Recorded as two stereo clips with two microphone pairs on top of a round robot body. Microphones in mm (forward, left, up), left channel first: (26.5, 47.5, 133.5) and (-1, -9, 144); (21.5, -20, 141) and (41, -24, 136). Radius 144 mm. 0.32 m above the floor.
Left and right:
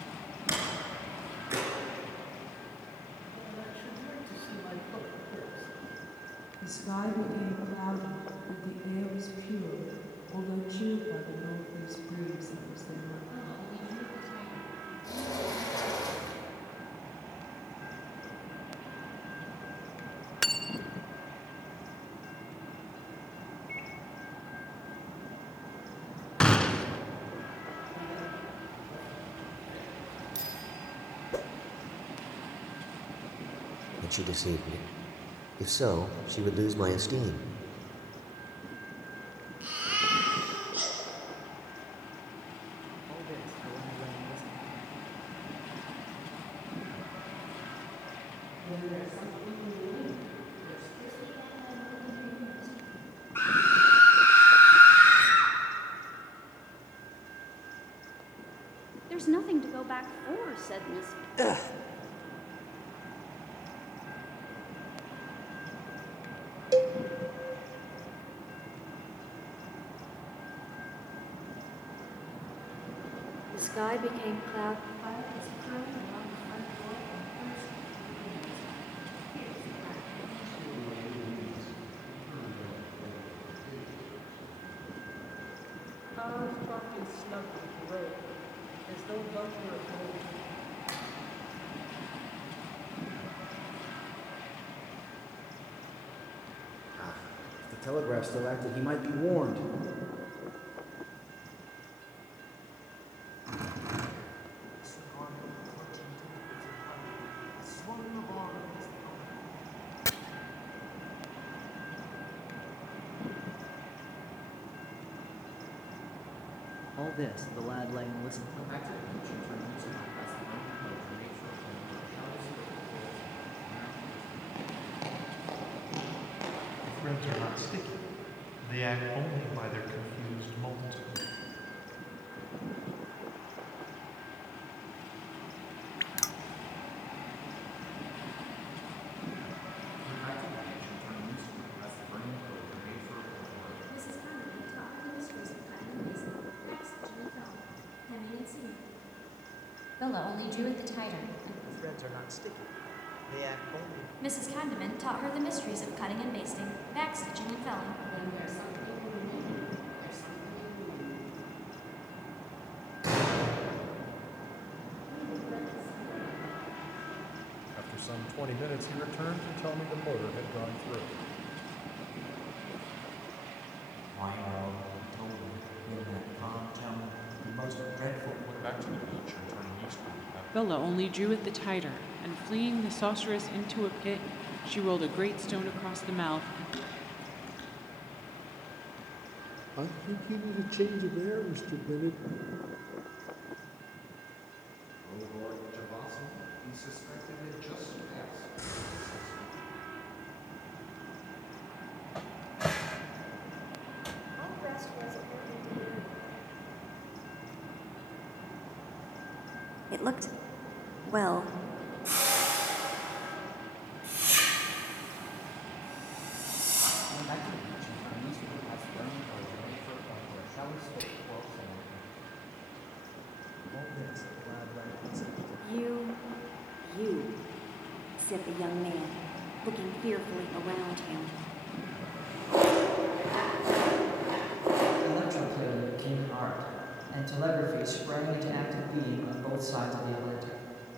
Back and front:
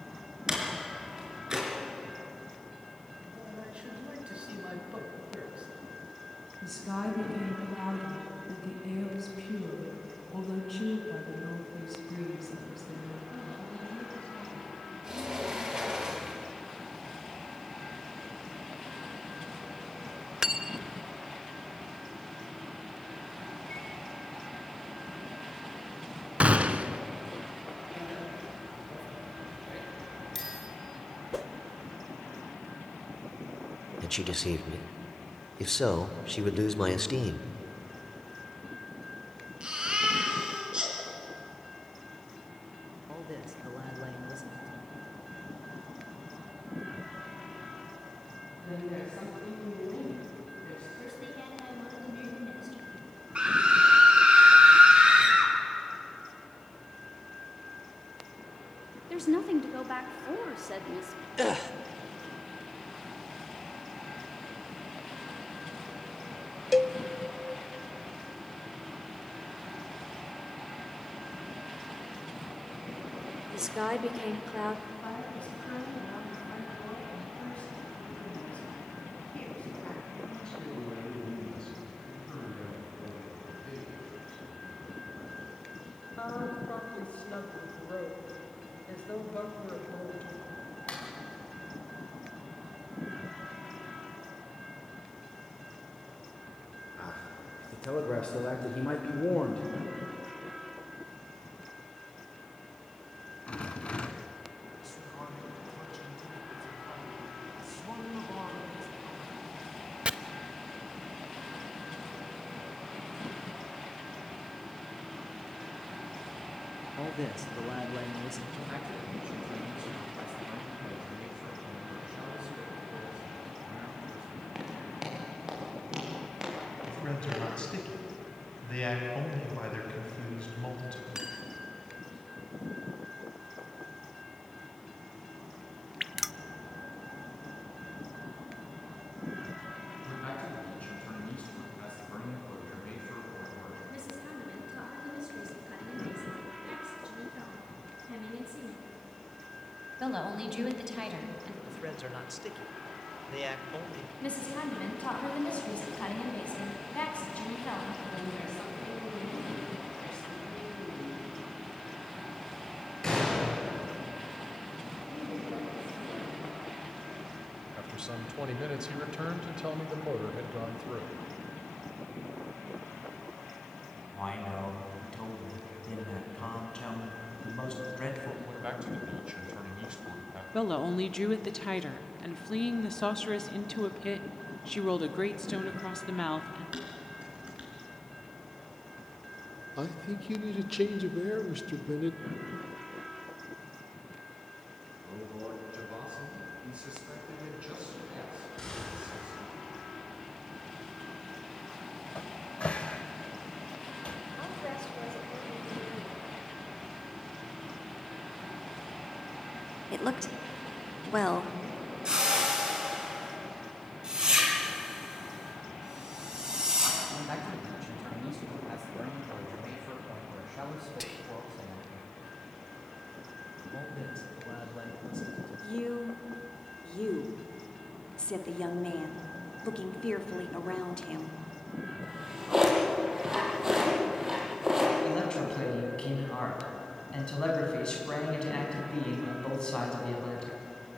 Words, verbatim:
The sky became cloudy, but the air was pure, although chilled by the northwest breeze that was there. Had she deceived me? If so, she would lose my esteem. All this, Helena Lane listened. Then there's something in the wind. First they got my mother to be your minister. There's nothing to go back for, said Miss. Ugh. The sky became cloudy. Our front is snug with the road, as though bunker of gold. Ah, if the telegraph still acted, he might be warned. All this, the lad lay and listened to. Friends are not sticky. They act only by their confused multitude. Bella only drew at the tighter. The threads are not sticky. They act only. Missus Hanneman taught her the mysteries of cutting and basting, backs of Jimmy Fallon. After some twenty minutes, he returned to tell me the motor had gone through. I know, he told me, in that calm tone, the most dreadful word. Back to the beach and turning eastward. Bella only drew at the tighter, and fleeing the sorceress into a pit, she rolled a great stone across the mouth. I think you need a change of air, Mister Bennett. Oh, Lord Javasan, he suspected it just passed. It looked, well, you, you, said the young man, looking fearfully around him. Electroplating became hard, and telegraphy sprang into active being on both sides of the Atlantic.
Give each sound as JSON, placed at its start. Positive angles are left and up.
{"t": 0.5, "sound": "a door slam", "azimuth_deg": -70, "distance_m": 5.5}
{"t": 3.2, "sound": "a man speaking", "azimuth_deg": 5, "distance_m": 4.5}
{"t": 6.6, "sound": "a woman speaking", "azimuth_deg": 80, "distance_m": 4.0}
{"t": 13.3, "sound": "a woman speaking", "azimuth_deg": 130, "distance_m": 5.0}
{"t": 15.0, "sound": "a sliding door", "azimuth_deg": 40, "distance_m": 4.0}
{"t": 20.4, "sound": "cutlery clinking", "azimuth_deg": -5, "distance_m": 0.6}
{"t": 23.7, "sound": "a microwave", "azimuth_deg": 140, "distance_m": 3.0}
{"t": 26.4, "sound": "a gunshot", "azimuth_deg": -15, "distance_m": 0.8}
{"t": 27.9, "sound": "a bicycle bell", "azimuth_deg": -105, "distance_m": 5.5}
{"t": 31.3, "sound": "a whoosh", "azimuth_deg": 65, "distance_m": 0.9}
{"t": 34.0, "sound": "a man speaking", "azimuth_deg": -110, "distance_m": 1.3}
{"t": 39.6, "sound": "a baby crying", "azimuth_deg": -50, "distance_m": 4.5}
{"t": 43.1, "sound": "a man speaking", "azimuth_deg": -40, "distance_m": 1.7}
{"t": 48.6, "sound": "a woman speaking", "azimuth_deg": -160, "distance_m": 4.0}
{"t": 51.0, "sound": "a woman speaking", "azimuth_deg": -90, "distance_m": 5.0}
{"t": 53.4, "sound": "a scream", "azimuth_deg": 10, "distance_m": 5.0}
{"t": 59.1, "sound": "a woman speaking", "azimuth_deg": 15, "distance_m": 1.1}
{"t": 61.4, "sound": "a gasp", "azimuth_deg": 55, "distance_m": 1.1}
{"t": 66.7, "sound": "a cowbell", "azimuth_deg": -95, "distance_m": 1.0}
{"t": 73.5, "sound": "a woman speaking", "azimuth_deg": -45, "distance_m": 1.7}
{"t": 74.8, "sound": "a woman speaking", "azimuth_deg": -175, "distance_m": 4.5}
{"t": 80.3, "sound": "a man speaking", "azimuth_deg": -140, "distance_m": 7.0}
{"t": 86.2, "sound": "a woman speaking", "azimuth_deg": 165, "distance_m": 3.0}
{"t": 90.9, "sound": "a clap", "azimuth_deg": -165, "distance_m": 4.0}
{"t": 97.0, "sound": "a man speaking", "azimuth_deg": 140, "distance_m": 1.9}
{"t": 103.5, "sound": "a rattle", "azimuth_deg": -160, "distance_m": 1.1}
{"t": 104.8, "sound": "a man speaking", "azimuth_deg": 80, "distance_m": 3.5}
{"t": 110.0, "sound": "chopping", "azimuth_deg": 25, "distance_m": 0.6}
{"t": 117.0, "sound": "a man speaking", "azimuth_deg": 80, "distance_m": 1.2}
{"t": 118.5, "sound": "a man speaking", "azimuth_deg": 15, "distance_m": 7.0}
{"t": 124.5, "sound": "footsteps", "azimuth_deg": -85, "distance_m": 6.5}
{"t": 126.9, "sound": "a man speaking", "azimuth_deg": 125, "distance_m": 4.0}
{"t": 131.2, "sound": "cutlery clinking", "azimuth_deg": 40, "distance_m": 3.0}
{"t": 136.0, "sound": "dripping", "azimuth_deg": 60, "distance_m": 0.5}
{"t": 140.1, "sound": "a man speaking", "azimuth_deg": -175, "distance_m": 6.0}
{"t": 143.9, "sound": "a woman speaking", "azimuth_deg": 30, "distance_m": 7.0}
{"t": 150.0, "sound": "a woman speaking", "azimuth_deg": 45, "distance_m": 3.0}
{"t": 151.7, "sound": "a man speaking", "azimuth_deg": -85, "distance_m": 1.6}
{"t": 154.2, "sound": "a woman speaking", "azimuth_deg": 160, "distance_m": 3.0}
{"t": 158.1, "sound": "a woman speaking", "azimuth_deg": -145, "distance_m": 5.0}
{"t": 163.0, "sound": "a gunshot", "azimuth_deg": -125, "distance_m": 10.0}
{"t": 165.1, "sound": "a woman speaking", "azimuth_deg": -160, "distance_m": 4.5}
{"t": 167.8, "sound": "a man speaking", "azimuth_deg": 25, "distance_m": 2.0}
{"t": 174.1, "sound": "a man speaking", "azimuth_deg": -140, "distance_m": 4.0}
{"t": 178.4, "sound": "a man speaking", "azimuth_deg": -30, "distance_m": 3.5}
{"t": 180.5, "sound": "a woman speaking", "azimuth_deg": 100, "distance_m": 0.9}
{"t": 186.7, "sound": "dishes clattering", "azimuth_deg": 5, "distance_m": 4.5}
{"t": 189.8, "sound": "a man speaking", "azimuth_deg": -85, "distance_m": 1.2}
{"t": 195.0, "sound": "a man speaking", "azimuth_deg": -5, "distance_m": 6.0}
{"t": 198.6, "sound": "an explosion", "azimuth_deg": 110, "distance_m": 2.5}
{"t": 202.2, "sound": "a cupboard door", "azimuth_deg": 145, "distance_m": 1.3}
{"t": 204.4, "sound": "a woman speaking", "azimuth_deg": -140, "distance_m": 2.5}
{"t": 209.9, "sound": "a woman speaking", "azimuth_deg": -125, "distance_m": 1.3}
{"t": 212.1, "sound": "a whoosh", "azimuth_deg": -60, "distance_m": 5.5}
{"t": 217.1, "sound": "a man speaking", "azimuth_deg": 65, "distance_m": 2.5}
{"t": 221.0, "sound": "whispering", "azimuth_deg": 50, "distance_m": 1.0}
{"t": 223.7, "sound": "a man speaking", "azimuth_deg": -145, "distance_m": 3.0}
{"t": 225.6, "sound": "a woman speaking", "azimuth_deg": 180, "distance_m": 1.6}
{"t": 232.0, "sound": "a drawer", "azimuth_deg": -80, "distance_m": 5.0}
{"t": 235.0, "sound": "a man speaking", "azimuth_deg": -140, "distance_m": 5.0}